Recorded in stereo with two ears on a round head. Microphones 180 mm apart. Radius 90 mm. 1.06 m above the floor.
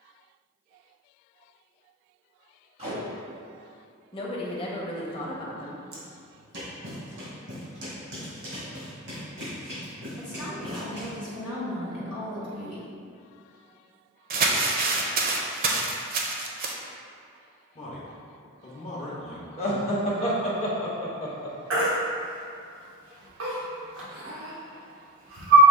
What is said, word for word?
Nobody had ever really thought about them. It's not the idea of this phenomenon in all its beauty. Body of moderate length.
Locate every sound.
2.8 s tape being pulled: 30° right (ahead or behind), 1.9 m
4.1 s a woman speaking: 30° left (ahead or behind), 0.7 m
5.9 s footsteps: 55° right (ahead or behind), 1.7 m; by 11.2 s 60° right (ahead or behind), 4.5 m
10.2 s a woman speaking: 5° right (ahead or behind), 1.4 m
14.3 s crumpling: 45° right (ahead or behind), 0.5 m
17.8 s a man speaking: 35° left (ahead or behind), 0.8 m
19.6 s laughter: 30° left (ahead or behind), 1.2 m
21.7 s a baby crying: 70° right (ahead or behind), 1.0 m